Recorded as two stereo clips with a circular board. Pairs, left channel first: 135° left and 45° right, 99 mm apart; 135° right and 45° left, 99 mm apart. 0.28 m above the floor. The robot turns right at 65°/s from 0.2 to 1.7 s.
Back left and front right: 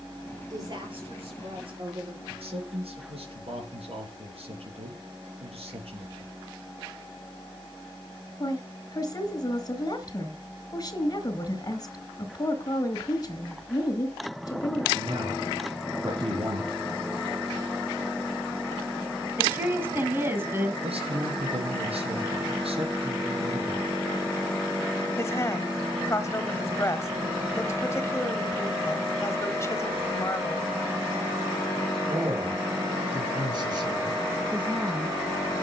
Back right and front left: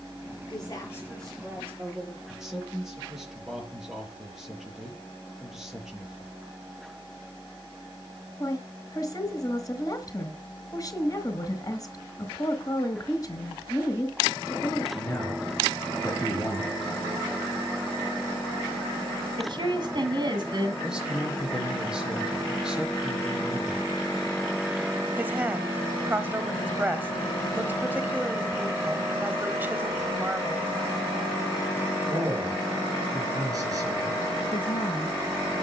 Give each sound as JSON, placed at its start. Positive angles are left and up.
{"t": 0.5, "sound": "a woman speaking", "azimuth_deg": -100, "distance_m": 7.5}
{"t": 2.3, "sound": "a man speaking", "azimuth_deg": -40, "distance_m": 7.5}
{"t": 8.4, "sound": "a woman speaking", "azimuth_deg": 180, "distance_m": 1.9}
{"t": 14.9, "sound": "a man speaking", "azimuth_deg": -70, "distance_m": 4.0}
{"t": 19.4, "sound": "a woman speaking", "azimuth_deg": 20, "distance_m": 2.0}
{"t": 20.8, "sound": "a man speaking", "azimuth_deg": -40, "distance_m": 9.0}
{"t": 25.2, "sound": "a woman speaking", "azimuth_deg": 100, "distance_m": 1.3}
{"t": 32.1, "sound": "a man speaking", "azimuth_deg": -5, "distance_m": 5.5}
{"t": 34.5, "sound": "a woman speaking", "azimuth_deg": -115, "distance_m": 2.0}